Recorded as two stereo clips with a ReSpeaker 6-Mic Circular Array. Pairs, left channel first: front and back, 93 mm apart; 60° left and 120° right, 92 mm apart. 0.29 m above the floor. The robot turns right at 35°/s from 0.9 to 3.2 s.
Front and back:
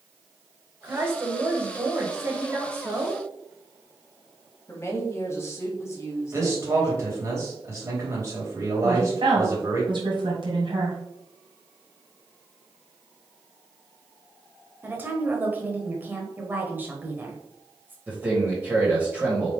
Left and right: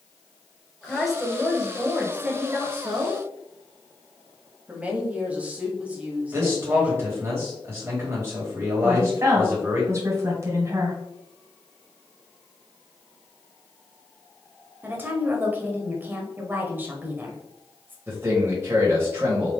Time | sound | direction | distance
0.8 | a woman speaking | 145° left | 1.1 m
4.7 | a woman speaking | 50° right | 1.3 m
6.3 | a man speaking | 155° right | 1.6 m
8.8 | a woman speaking | 170° right | 1.7 m
14.8 | a woman speaking | 150° right | 0.9 m
18.1 | a man speaking | 135° right | 1.4 m